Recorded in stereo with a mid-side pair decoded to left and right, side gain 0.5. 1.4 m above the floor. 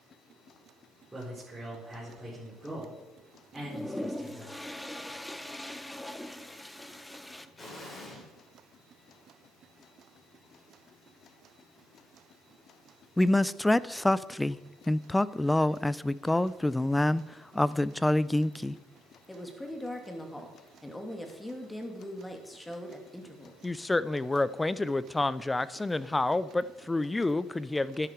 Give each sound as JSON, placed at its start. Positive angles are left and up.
{"t": 1.1, "sound": "a man speaking", "azimuth_deg": -10, "distance_m": 5.0}
{"t": 3.6, "sound": "a toilet flushing", "azimuth_deg": 10, "distance_m": 0.8}
{"t": 7.6, "sound": "an explosion", "azimuth_deg": 25, "distance_m": 5.5}
{"t": 13.2, "sound": "a man speaking", "azimuth_deg": 10, "distance_m": 0.5}
{"t": 19.3, "sound": "a woman speaking", "azimuth_deg": 10, "distance_m": 2.5}
{"t": 23.6, "sound": "a woman speaking", "azimuth_deg": 15, "distance_m": 0.6}